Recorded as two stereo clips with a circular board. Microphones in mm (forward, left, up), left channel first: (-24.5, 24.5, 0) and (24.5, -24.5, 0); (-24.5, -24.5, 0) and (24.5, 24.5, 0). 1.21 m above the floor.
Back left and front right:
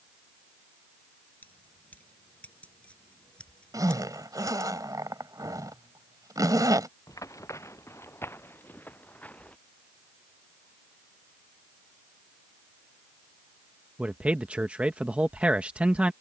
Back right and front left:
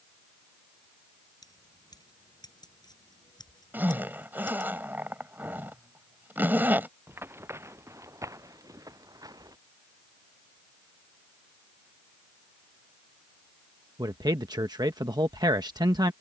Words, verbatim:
Would have paid the church rate for the whole parish ten times.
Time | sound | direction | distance
1.4 | keys jangling | 160° right | ?
3.7 | a zipper | 15° right | ?
7.1 | running footsteps | 100° left | ?
14.0 | a man speaking | 30° left | ?